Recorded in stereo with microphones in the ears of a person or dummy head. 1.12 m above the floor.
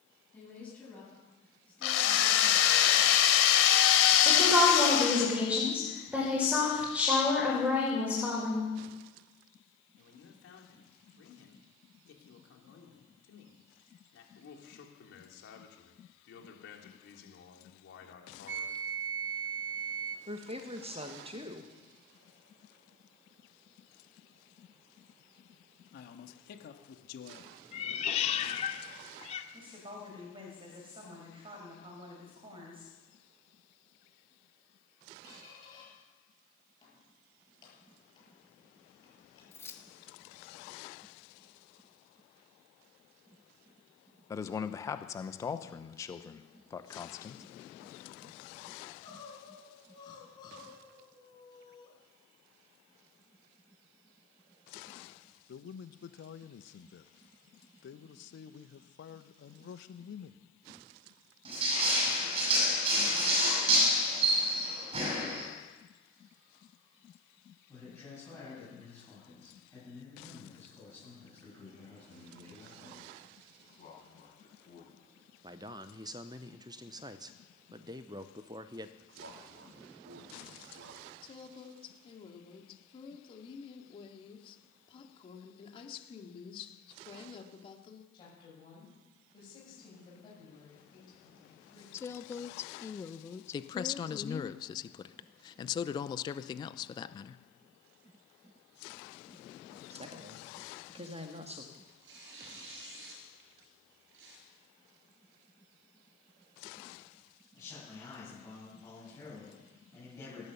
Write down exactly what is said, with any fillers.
It was on one of these occasions that a soft shower of rain was falling. When you have found him, bring him, if you will come willingly, to me. That the wolf shook the man savagely, the other bandit gazing on in wide-eyed horror. Her favorite son, too. I almost hiccuped with joy. Mister Balderby winced as if someone had trodden upon one of his horns. That is one of the habits I must alter in the children, thought Constant. The women's battalion is in there. They will say we have fired on Russian women. When it transpired that Missus Hawkins had been informed of his correspondence with her husband, by dawn, he saw many interesting sights, but day broke before he had... Sailboats and rowboats furrowed the lenient waves. Popcorn and ice cream booths sprang up about the... Chapter one, the sixteenth of February, eighteen twenty-three. Sailboats and rowboats... They pressed on his nerves, as he put it, and so did almost everything else, for that matter. Because I'm not so...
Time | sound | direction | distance
0.3 | a woman speaking | 10° left (ahead or behind) | 8.5 m
1.8 | a drill | 70° left (ahead or behind) | 2.5 m
4.2 | a woman speaking | 10° right (ahead or behind) | 5 m
10.0 | a man speaking | 70° left (ahead or behind) | 3 m
14.3 | a man speaking | 60° left (ahead or behind) | 2.5 m
18.5 | a flute | 70° right (ahead or behind) | 0.5 m
20.3 | a woman speaking | 35° right (ahead or behind) | 1.3 m
25.9 | a man speaking | 65° left (ahead or behind) | 1.5 m
27.7 | a cat meowing | 40° left (ahead or behind) | 1.4 m
29.5 | a woman speaking | 35° right (ahead or behind) | 4.5 m
35.2 | a squeak | 30° left (ahead or behind) | 7.5 m
39.5 | keys jangling | 15° left (ahead or behind) | 1.6 m
44.3 | a man speaking | 10° left (ahead or behind) | 0.8 m
48.8 | crying | 30° left (ahead or behind) | 4 m
55.5 | a man speaking | 55° left (ahead or behind) | 0.8 m
61.5 | crushing | 35° right (ahead or behind) | 6 m
67.7 | a man speaking | 15° left (ahead or behind) | 9 m
73.6 | a man speaking | 55° left (ahead or behind) | 7.5 m
75.4 | a man speaking | 25° right (ahead or behind) | 0.5 m
79.0 | a man speaking | 80° right | 2.5 m
81.2 | a woman speaking | 35° left (ahead or behind) | 2.0 m
88.1 | a woman speaking | 30° left (ahead or behind) | 7 m
91.9 | a woman speaking | 20° left (ahead or behind) | 0.7 m
93.5 | a woman speaking | 25° left (ahead or behind) | 0.5 m
99.9 | a man speaking | 40° right (ahead or behind) | 1.5 m
101.7 | tearing paper | 75° right (ahead or behind) | 3.5 m
107.5 | a man speaking | 25° left (ahead or behind) | 9.5 m